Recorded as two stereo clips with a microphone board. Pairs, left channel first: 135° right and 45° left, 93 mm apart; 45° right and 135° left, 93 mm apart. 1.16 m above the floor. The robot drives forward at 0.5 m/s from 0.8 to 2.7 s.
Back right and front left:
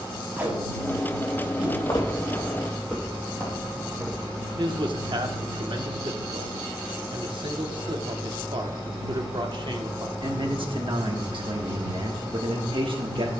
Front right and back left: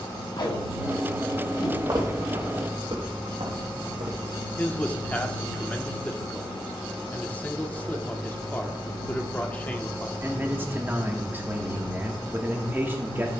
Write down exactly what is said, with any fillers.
His was a task of tremendous difficulty, and a single slip on his part would have brought shame upon him. And minutes to nine, exclaimed the young man, with an impatient gesture.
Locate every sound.
0.4 s tape being pulled: 20° right, 2.5 m; by 1.7 s 25° right, 1.9 m
1.8 s footsteps: 175° left, 2.5 m; by 4.2 s 125° left, 3.5 m
4.6 s a man speaking: 25° left, 1.1 m
10.2 s a man speaking: 70° left, 1.4 m